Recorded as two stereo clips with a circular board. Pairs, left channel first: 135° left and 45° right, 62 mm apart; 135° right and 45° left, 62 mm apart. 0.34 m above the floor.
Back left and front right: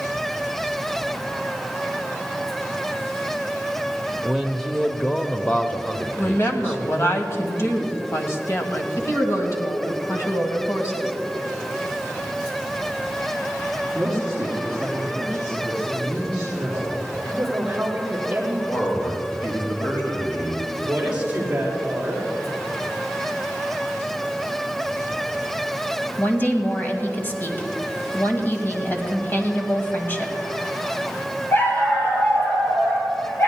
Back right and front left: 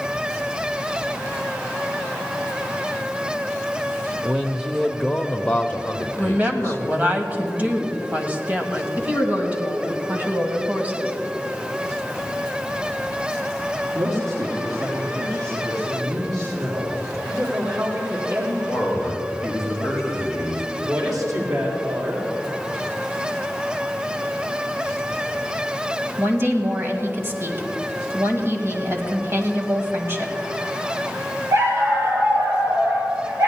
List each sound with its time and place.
4.2 s a man speaking: 30° left, 0.9 m; by 7.2 s 175° right, 1.6 m
6.2 s a woman speaking: 100° left, 1.7 m
9.0 s a woman speaking: 105° left, 2 m
13.9 s a man speaking: 30° left, 4.5 m
17.2 s a woman speaking: 25° left, 5 m
18.7 s a man speaking: 120° left, 6.5 m
20.8 s a woman speaking: 25° left, 5 m
26.2 s a woman speaking: 85° left, 2.5 m
31.5 s a dog barking: 85° left, 3 m